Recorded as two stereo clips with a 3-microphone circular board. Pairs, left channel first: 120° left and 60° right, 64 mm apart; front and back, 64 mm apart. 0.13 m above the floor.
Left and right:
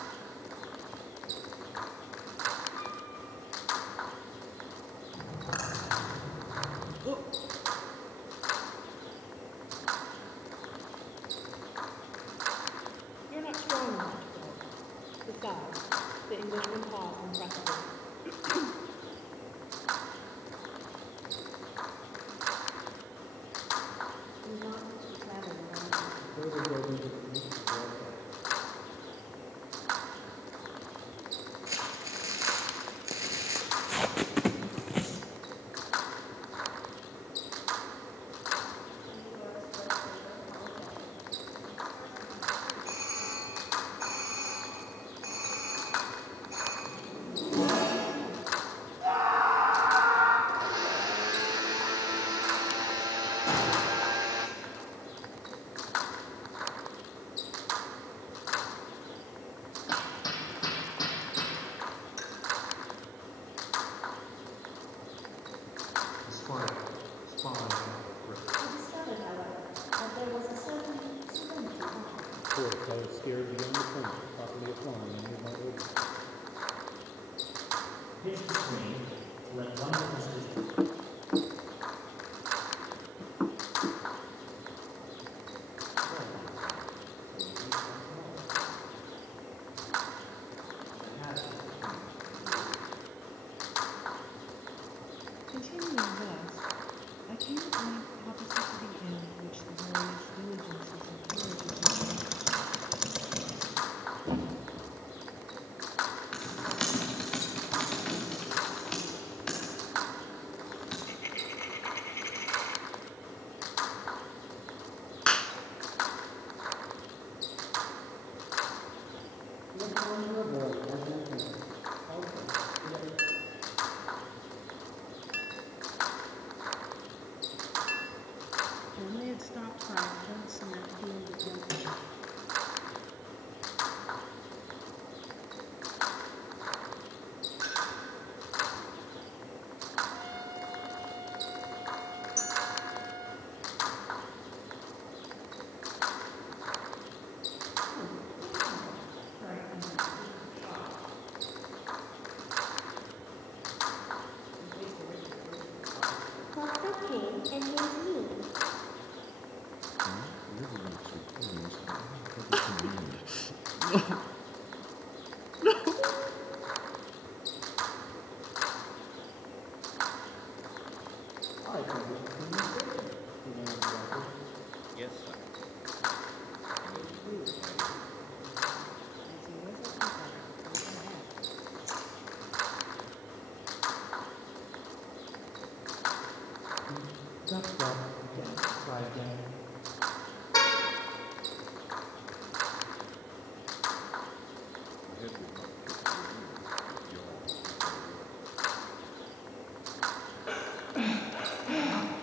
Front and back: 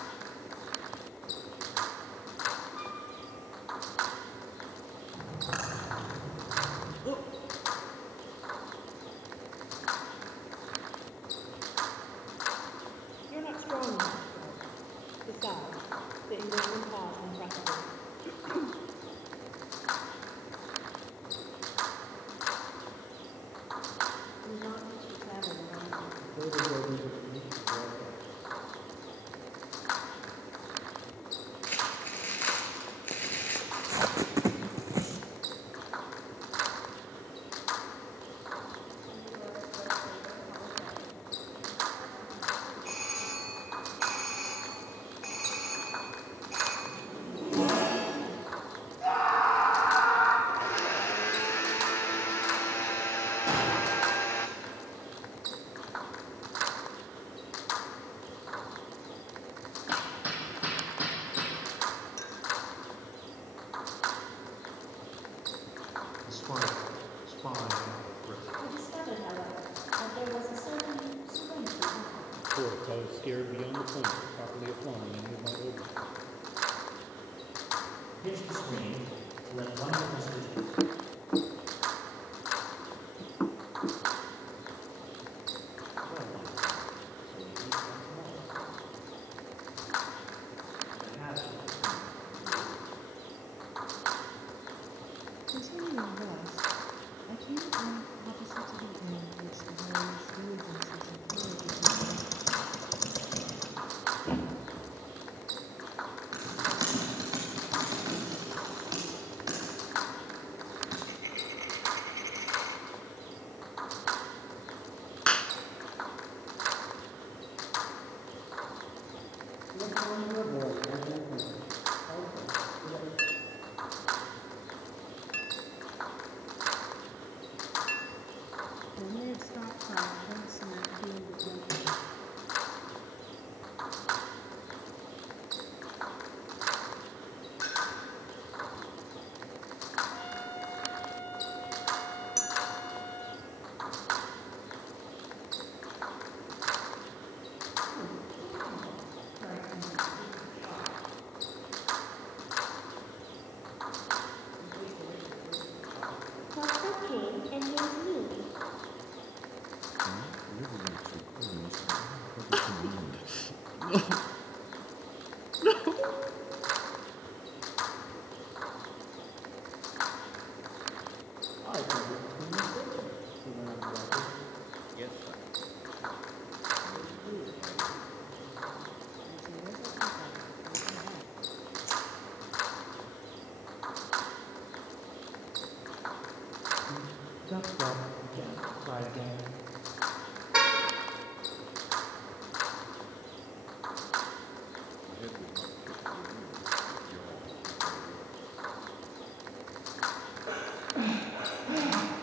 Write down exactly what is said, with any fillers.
You're not strong enough, besides, the Englishman paused in front of him. You want us to travel alone? Further go into the police and walk out. Spy on Chris. I discovered, however, that there was a certain serenity on. Of course, I was scared beyond the point of properly applying any of my orders. Hitch the screen to let one witness do it. Well, my friend, so we meet once more. Perhaps with the things to do. Continuing thus, I came at length opposite to the inn which the various diligences and carriages were waiting. Next one to aboard has been appointed. All set. Delay. When they had stopped by a point-snare field of milkweed, "Oh, Daniel!" cried Henry, full of shock. Mistakes the way to refer to the proper title. Doctor King and Miss Lee. All LibriVox recordings are all public domain. No! No! I think you must be mistaken, he went on the record. Yes, sire. Any reason for hiding? As he was at liberty to pay her back. Gupskup again, cried Daniel. The head was not tipped to the wind. Its jaw was all wet.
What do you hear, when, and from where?
2.8 s a flute: 105° left, 4 m
5.1 s a splash: 120° left, 7.5 m
7.0 s a shout: 25° right, 1.9 m
13.3 s a woman speaking: 55° left, 3 m
18.2 s throat clearing: 45° left, 1.9 m
24.4 s a woman speaking: 80° right, 5 m
26.2 s a man speaking: 160° left, 4.5 m
31.7 s crumpling: 55° right, 2.5 m
33.6 s tape being pulled: 150° right, 1.8 m
39.1 s a woman speaking: 135° left, 7.5 m
42.9 s a doorbell: 90° right, 4.5 m
46.9 s a zipper: 130° left, 4.5 m
49.0 s a scream: 85° right, 8.5 m
50.5 s a blender: 55° right, 2.5 m
53.5 s a gunshot: 155° left, 9 m
59.9 s hammering: 115° left, 5.5 m
62.2 s a clink: 30° right, 1.8 m
66.3 s a man speaking: 85° left, 5.5 m
68.6 s a woman speaking: 95° right, 5 m
72.4 s a man speaking: 105° left, 2.5 m
78.2 s a man speaking: 95° right, 8.5 m
80.6 s knocking: straight ahead, 0.7 m
86.1 s a man speaking: 100° right, 5.5 m
90.9 s a man speaking: 125° left, 9.5 m
95.5 s a woman speaking: 165° right, 2.5 m
101.3 s typing on a keyboard: 20° left, 3 m
104.2 s a thud: 65° right, 2.5 m
106.3 s typing on a keyboard: 160° right, 5.5 m
111.1 s a dropped coin: 160° left, 1.6 m
115.3 s a clap: 55° left, 1.0 m
119.7 s a man speaking: 60° right, 5.5 m
123.2 s a clink: 35° right, 1.0 m
129.0 s a woman speaking: 20° left, 2 m
131.7 s a snare drum: 35° right, 2.5 m
137.6 s a clink: 40° right, 7.5 m
140.1 s a trumpet: 65° right, 1.7 m
142.4 s a bell: 95° right, 1.4 m
147.9 s a woman speaking: 125° right, 8 m
154.6 s a man speaking: 150° right, 8.5 m
156.5 s a woman speaking: 65° left, 3.5 m
160.1 s a man speaking: 170° left, 1.7 m
162.5 s crying: 60° left, 0.5 m
166.0 s a cowbell: 80° right, 4 m
171.6 s a man speaking: 105° left, 5.5 m
174.9 s a man speaking: 140° right, 2 m
176.9 s a man speaking: 160° left, 2.5 m
180.7 s a camera shutter: 45° right, 3.5 m
186.9 s a man speaking: 120° left, 4 m
190.5 s a car horn: 105° left, 3 m
195.1 s a man speaking: 130° left, 1.9 m
200.5 s breathing: 165° right, 6 m